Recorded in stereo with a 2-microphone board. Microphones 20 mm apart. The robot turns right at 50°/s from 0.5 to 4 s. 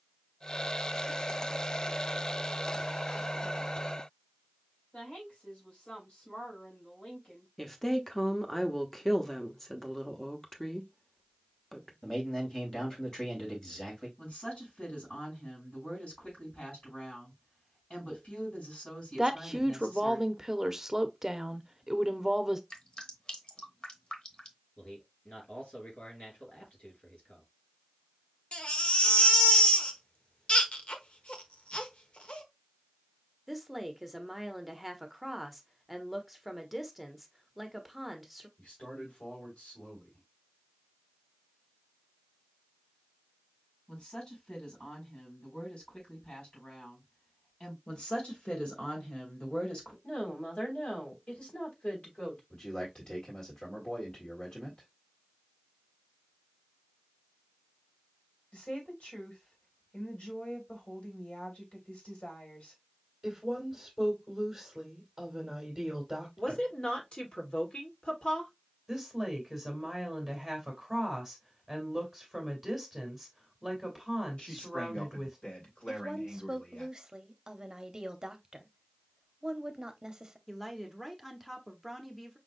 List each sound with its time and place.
4.9 s a woman speaking: 55° left (ahead or behind), 3.5 m
7.6 s a woman speaking: 15° left (ahead or behind), 1.0 m
12.0 s a man speaking: 30° left (ahead or behind), 2.5 m
14.2 s a woman speaking: 80° left, 4 m
19.2 s a woman speaking: 20° right (ahead or behind), 0.7 m
22.7 s dripping: 45° left (ahead or behind), 0.9 m
24.8 s a man speaking: 80° left, 4 m
28.5 s a baby crying: 60° left (ahead or behind), 1.0 m
33.5 s a woman speaking: 5° right (ahead or behind), 1.0 m
38.6 s a man speaking: 70° left (ahead or behind), 2.5 m
43.9 s a woman speaking: 55° left (ahead or behind), 4.5 m
47.9 s a woman speaking: 50° left (ahead or behind), 3 m
50.0 s a woman speaking: 75° left (ahead or behind), 3.5 m
52.5 s a man speaking: 45° left (ahead or behind), 1.7 m
58.5 s a woman speaking: 70° left (ahead or behind), 3 m
63.2 s a woman speaking: 10° right (ahead or behind), 2.5 m
66.4 s a woman speaking: 50° left (ahead or behind), 1.8 m
68.9 s a woman speaking: 5° right (ahead or behind), 2.5 m
74.4 s a man speaking: 65° left (ahead or behind), 3 m
75.9 s a woman speaking: 35° right (ahead or behind), 0.8 m
80.5 s a woman speaking: centre (ahead or behind), 1.1 m